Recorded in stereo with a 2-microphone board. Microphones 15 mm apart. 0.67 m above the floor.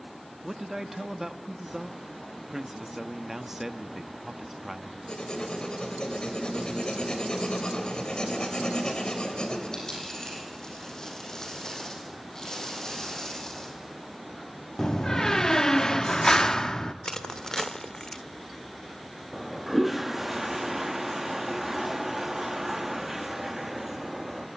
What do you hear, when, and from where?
0.4 s a man speaking: 20° right (ahead or behind), 1.0 m
5.1 s writing: 75° left (ahead or behind), 3 m
9.7 s a dropped coin: 45° left (ahead or behind), 6 m
14.8 s a door slam: 45° left (ahead or behind), 0.7 m
17.0 s crushing: 40° left (ahead or behind), 0.9 m
19.3 s a toilet flushing: 15° right (ahead or behind), 0.8 m